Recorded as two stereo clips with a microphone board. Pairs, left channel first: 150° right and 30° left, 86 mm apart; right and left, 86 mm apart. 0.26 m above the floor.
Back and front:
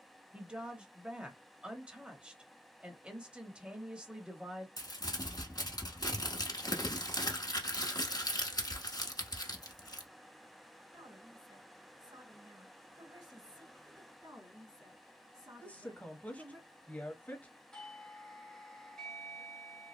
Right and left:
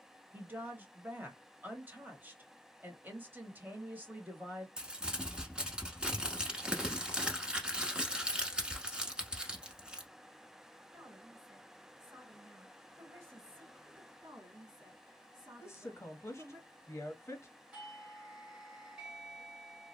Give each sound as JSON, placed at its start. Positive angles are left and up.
{"t": 0.3, "sound": "a woman speaking", "azimuth_deg": 85, "distance_m": 0.9}
{"t": 4.8, "sound": "crumpling", "azimuth_deg": 170, "distance_m": 0.9}
{"t": 10.9, "sound": "a woman speaking", "azimuth_deg": 35, "distance_m": 2.5}
{"t": 14.2, "sound": "a woman speaking", "azimuth_deg": 60, "distance_m": 2.0}
{"t": 15.6, "sound": "a woman speaking", "azimuth_deg": -95, "distance_m": 1.0}
{"t": 17.7, "sound": "a doorbell", "azimuth_deg": 145, "distance_m": 1.4}